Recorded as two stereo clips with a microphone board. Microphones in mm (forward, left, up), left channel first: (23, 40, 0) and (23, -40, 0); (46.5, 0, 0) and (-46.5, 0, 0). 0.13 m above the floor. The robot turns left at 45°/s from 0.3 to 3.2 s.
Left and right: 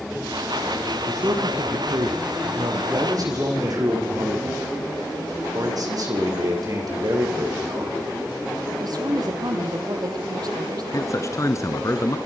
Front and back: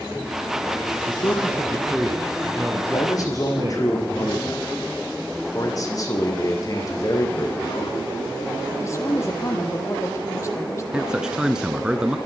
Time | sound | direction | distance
1.1 | a man speaking | 40° right | 3.5 m
2.9 | a man speaking | 40° right | 6.5 m
8.7 | a woman speaking | 55° right | 4 m
10.9 | a man speaking | 100° left | 1.6 m